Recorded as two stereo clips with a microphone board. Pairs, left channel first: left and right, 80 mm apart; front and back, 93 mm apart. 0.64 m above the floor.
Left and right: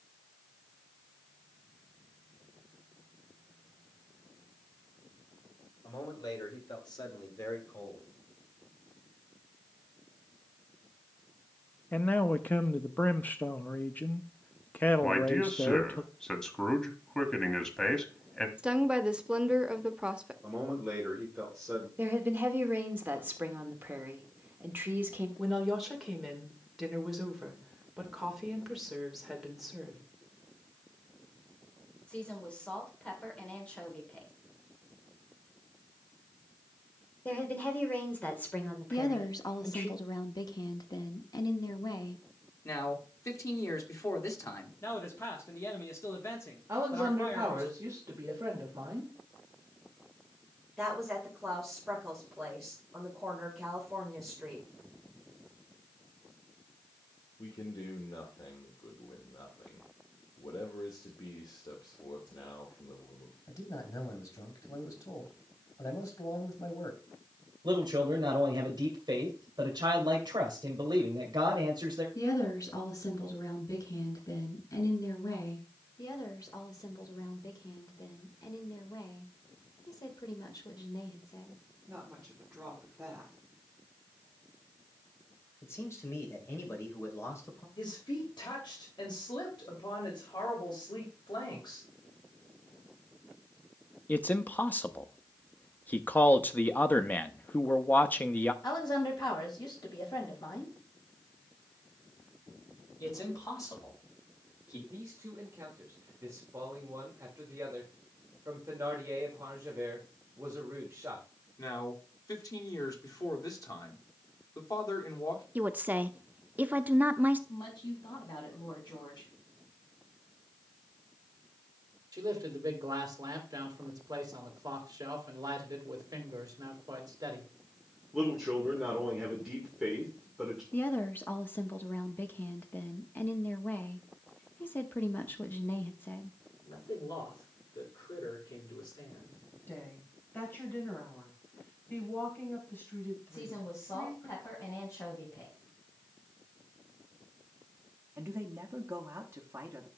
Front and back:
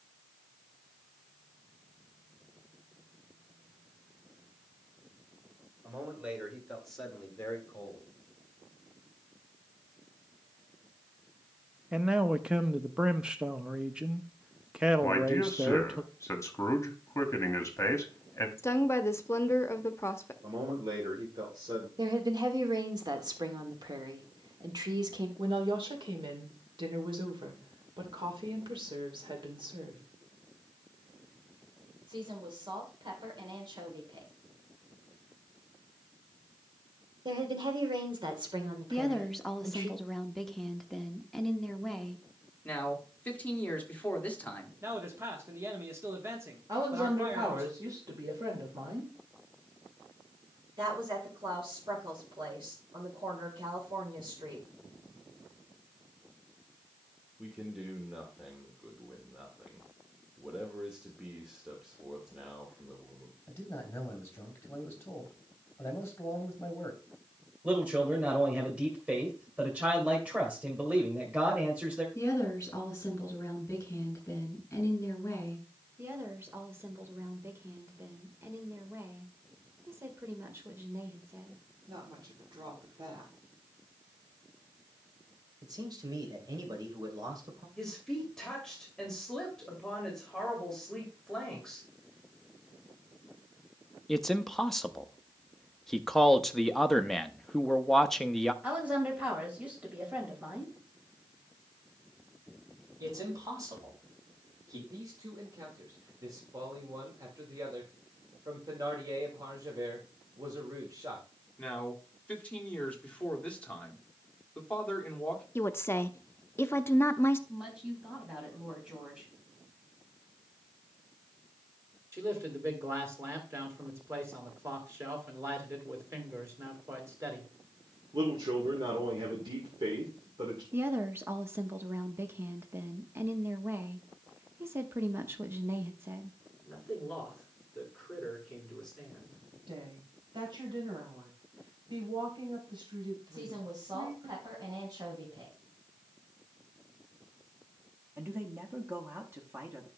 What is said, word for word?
A moment later, he felt suddenly very cold. And now we come to the Brimstone region. Cattle My dear sir, t- said Scrooge, quickening his pace, and stung by the splendor of the prospect. A moment later, he felt suddenly. There had been heavy rains that spring on the prairie, and trees came. When Alyosha came in, dinner was over, but coffee and preserves had been served. Seasoned with salt, pepper, and anchovy paste. There had been heavy rains that spring on the prairie. The others all assembled tre- around Big Hand then, and in their way. Now, fifteen years before this time. Now it has passed, and the enemy is still advancing. Alexander Powers used to be a friend of mine. That was at the Klaus Spreckels place on the corner of California Street. We can do nothing, Goodwin, nothing. Whatever is to be steps forth now from the womb. I did not know I was drunk till I was told, but I must go on with my work. Little children not only have a deep faith, but a childlike trust in believing that God answers their... The others all assembled around Big Hand then, and in their way. The others all assembled around Big Hand then, and in their way. They said pretty much what Janae had said. Not much of a drop of that. It seems to me that anybody who had lost upon... His feet touched and slipped upon its horrible sleek flanks. It's impossible. He called to the other men who were watching the... Alexander Powers used to be a friend of mine. It's impossible. He... These two encounters, this falling one after the other, from Thénardier upon Javert, was a rude shock. Now, fifteen years before this time, the father in walk... He would say, if I do not much you thought about it, Lord George. She lifted the big glass lamp down from its place on the clock shelf and lighted it with fingers now quite steady. Little children not only have a deep faith, but a... The others all assembled around Big Hand then, and in their way. They said pretty much what Janae had said. Nothing loth, the critter came to a stand. Day, that's your dinner hour. Be walking up the street at three. Seasoned with salt, pepper, and anchovy paste. And do they never go out to fight other...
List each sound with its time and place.
5.8 s a man speaking: 115° left, 2.5 m; by 8.1 s 45° left, 2 m
11.9 s a man speaking: 115° left, 0.6 m
15.0 s a man speaking: 20° left, 1.4 m
18.6 s a woman speaking: 25° right, 0.8 m
20.4 s a man speaking: 175° right, 2.5 m
22.0 s a woman speaking: 150° right, 1.6 m
25.4 s a woman speaking: 175° right, 2.5 m
32.1 s a woman speaking: 165° left, 2.5 m
37.2 s a woman speaking: 160° left, 2 m
38.9 s a woman speaking: 85° left, 0.9 m
42.6 s a man speaking: 65° left, 1.5 m
44.8 s a man speaking: 130° left, 1.5 m
46.7 s a woman speaking: 140° right, 1.9 m
50.8 s a woman speaking: straight behind, 3 m
57.4 s a man speaking: 100° left, 1.4 m
63.5 s a man speaking: 60° left, 3 m
67.6 s a man speaking: 105° right, 1.8 m
72.2 s a woman speaking: 60° left, 4.5 m
76.0 s a woman speaking: 120° left, 1.9 m
81.9 s a woman speaking: 175° right, 2.5 m
85.6 s a man speaking: 145° left, 2.5 m
87.8 s a woman speaking: 85° left, 2.5 m
94.1 s a man speaking: 80° left, 0.5 m
98.6 s a woman speaking: 105° left, 3.5 m
103.0 s a man speaking: 130° left, 4.5 m
104.9 s a man speaking: 140° right, 1.7 m
111.6 s a man speaking: 70° left, 1.7 m
115.5 s a woman speaking: 40° right, 0.6 m
117.5 s a woman speaking: 100° left, 4 m
122.1 s a man speaking: 120° right, 2.5 m
128.1 s a man speaking: 175° right, 2 m
130.7 s a woman speaking: 135° left, 1.0 m
136.6 s a man speaking: 85° left, 7.5 m
139.7 s a woman speaking: 155° left, 3 m
143.3 s a woman speaking: 130° left, 4 m
148.2 s a man speaking: 125° right, 1.1 m